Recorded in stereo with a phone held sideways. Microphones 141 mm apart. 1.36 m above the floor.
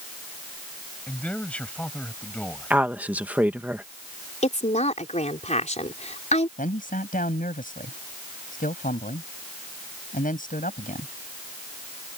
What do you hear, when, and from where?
1.1 s a man speaking: 10° left (ahead or behind)
2.7 s a woman speaking: 10° right (ahead or behind)
4.4 s a woman speaking: 60° left (ahead or behind)
6.6 s a man speaking: 85° left